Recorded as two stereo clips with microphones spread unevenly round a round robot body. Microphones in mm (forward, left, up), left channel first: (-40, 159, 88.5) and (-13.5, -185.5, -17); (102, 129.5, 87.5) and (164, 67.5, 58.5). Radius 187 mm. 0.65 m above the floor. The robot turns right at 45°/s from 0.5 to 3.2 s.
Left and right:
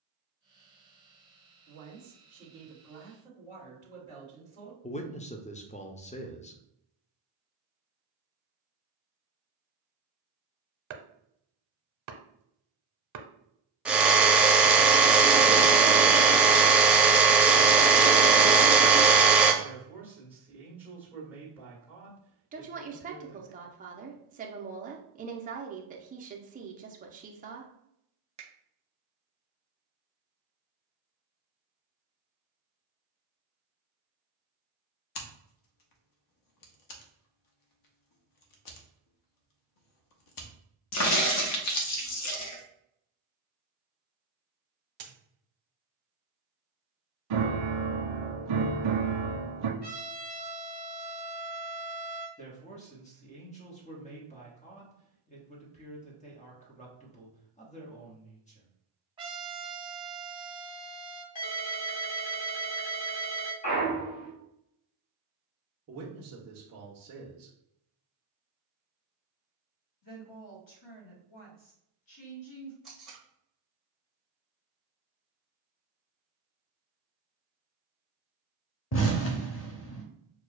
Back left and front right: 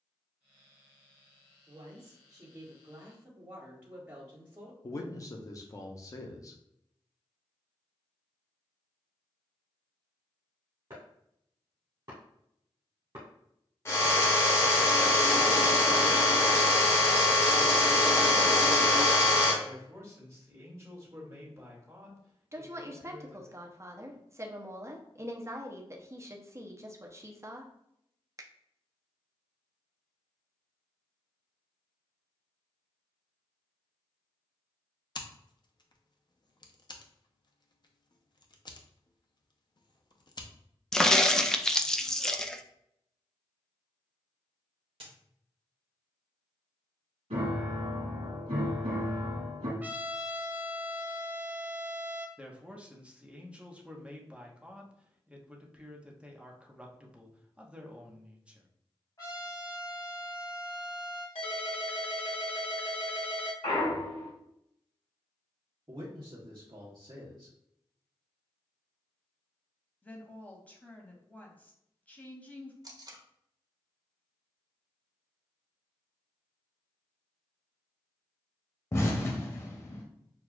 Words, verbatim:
Once she gave a glass of water to a Belgian soldier. A witness of this fall says, Therefore, since the angels were made by God... Don't you want your spectacles, Godfather? Said Romola, in anxiety that he should see just what she saw. Therefore, since the angels were made by God, it would appear that they are corruptible of their own nature. A witness of this fall says, Then all turn at once, changing...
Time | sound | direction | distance
1.7 | a woman speaking | 65° right | 1.8 m
4.8 | a man speaking | straight behind | 0.5 m
10.9 | chopping | 130° right | 0.6 m
13.8 | a drill | 155° right | 0.6 m
19.6 | a man speaking | 15° right | 1.9 m
22.5 | a woman speaking | 45° right | 0.7 m
28.4 | a finger snap | 30° right | 0.5 m
35.1 | scissors | 95° left | 0.8 m
40.9 | a crack | 40° left | 0.6 m
45.0 | a dropped coin | 60° right | 0.9 m
47.3 | a piano | 85° right | 1.1 m
49.8 | a trumpet | 25° left | 0.8 m
52.4 | a man speaking | 15° left | 1.1 m
59.2 | a trumpet | 155° right | 0.6 m
61.4 | a ringtone | 115° left | 1.4 m
63.6 | a clunk | 115° left | 2 m
65.9 | a man speaking | 55° right | 1.1 m
70.0 | a woman speaking | 50° left | 1.6 m
72.8 | tape being pulled | 5° left | 1.1 m
78.9 | an explosion | 110° left | 0.5 m